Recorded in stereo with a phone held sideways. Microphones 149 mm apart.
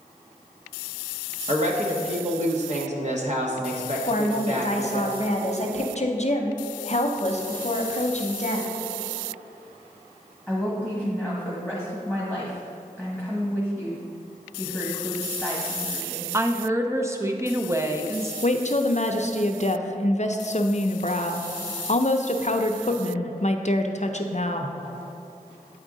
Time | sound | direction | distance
1.5 | a woman speaking | 50° right (ahead or behind) | 1.2 m
4.1 | a woman speaking | 50° left (ahead or behind) | 0.8 m
10.5 | a woman speaking | 5° right (ahead or behind) | 1.3 m
16.3 | a woman speaking | 20° right (ahead or behind) | 0.5 m
18.4 | a woman speaking | 50° left (ahead or behind) | 0.5 m